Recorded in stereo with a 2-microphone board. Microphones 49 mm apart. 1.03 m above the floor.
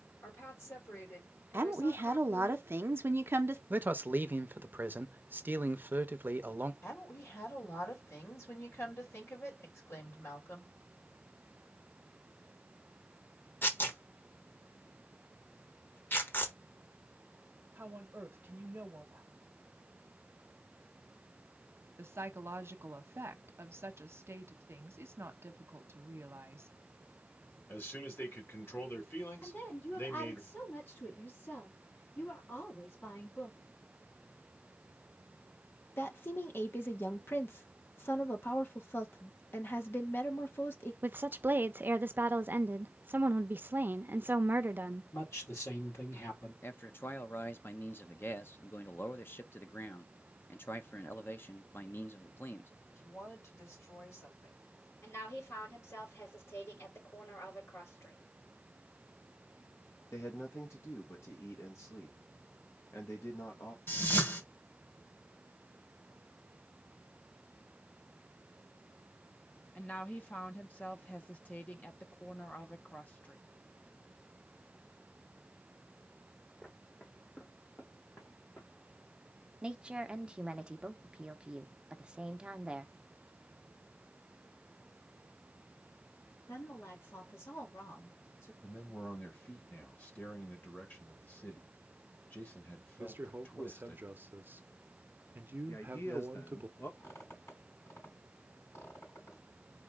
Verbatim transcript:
Haven't we had a lot of things when you come to... Let us leave him for the present, stealing furtively along... Haven't we had a lot of things when you come to think of it? Exclaimed Malcolm. How on earth can you know all that? The psychological effect of such a state of things is not difficult to realize. As soon as they could control their feelings, and then you have they added made... so much to it yourself. You are always buying books. That seeming ape is a young prince, son of a powerful sultan, and has been metamorphosed... With such blades, ere this battle is ended, someone would be slain, and so murder done. Much the same thing happened. After a trial rise by means of the gas, I'm going to lower the ship to the ground, and try for an elevation by means of the flames. He wanted to destroy something. And now he found himself hesitating at the corner of a cross-street. They had nothing to do but to eat and sleep, and they did not often... And now he found himself hesitating at the corner of a cross-street. Nature and humanity both appeal to you, at the same time there. Then the lad thought this all wrong. The men were on their feet now, staring in the direction of the city. Jason had felt Mister Holt would have justice, and you have no one to... Oh.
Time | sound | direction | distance
0.2 | a woman speaking | 80° left | 3 m
1.5 | a woman speaking | 55° right (ahead or behind) | 0.6 m
3.7 | a man speaking | 45° right (ahead or behind) | 0.6 m
6.8 | a woman speaking | 80° left | 3 m
13.6 | tearing paper | 50° left (ahead or behind) | 1.1 m
17.8 | a woman speaking | 45° right (ahead or behind) | 1.0 m
22.0 | a woman speaking | 65° right (ahead or behind) | 0.8 m
27.7 | a man speaking | 55° left (ahead or behind) | 1.8 m
29.4 | a woman speaking | 45° left (ahead or behind) | 2 m
36.0 | a woman speaking | 50° left (ahead or behind) | 0.9 m
41.0 | a woman speaking | 45° right (ahead or behind) | 0.6 m
45.1 | a man speaking | 85° left | 2.5 m
46.6 | a man speaking | 50° left (ahead or behind) | 0.5 m
53.0 | a woman speaking | 75° left (ahead or behind) | 3 m
55.0 | a woman speaking | 80° left | 3.5 m
60.1 | a man speaking | 70° left (ahead or behind) | 1.1 m
63.9 | a whoosh | 55° left (ahead or behind) | 2.5 m
69.8 | a woman speaking | 35° left (ahead or behind) | 0.5 m
76.6 | footsteps | 20° left (ahead or behind) | 2.0 m
79.6 | a woman speaking | 20° right (ahead or behind) | 0.7 m
86.5 | a woman speaking | 75° left (ahead or behind) | 1.7 m
88.6 | a man speaking | 45° left (ahead or behind) | 1.6 m
93.0 | a man speaking | 45° right (ahead or behind) | 0.7 m
95.7 | a man speaking | 60° left (ahead or behind) | 1.0 m
97.0 | a squeak | 70° left (ahead or behind) | 3 m